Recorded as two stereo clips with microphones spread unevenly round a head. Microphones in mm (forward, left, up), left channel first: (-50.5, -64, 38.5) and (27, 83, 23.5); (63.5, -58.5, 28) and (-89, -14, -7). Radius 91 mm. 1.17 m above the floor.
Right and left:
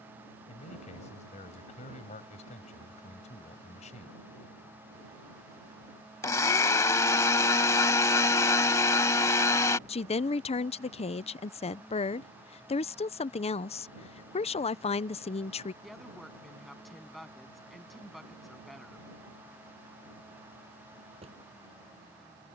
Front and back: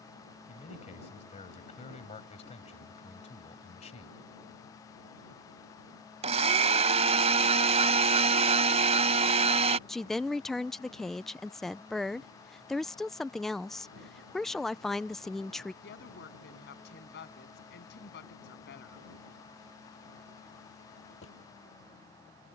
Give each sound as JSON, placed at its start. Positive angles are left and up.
{"t": 0.5, "sound": "a man speaking", "azimuth_deg": -65}
{"t": 6.2, "sound": "a blender", "azimuth_deg": -160}
{"t": 9.9, "sound": "a woman speaking", "azimuth_deg": -125}
{"t": 15.8, "sound": "a woman speaking", "azimuth_deg": -30}
{"t": 21.1, "sound": "a drawer", "azimuth_deg": 5}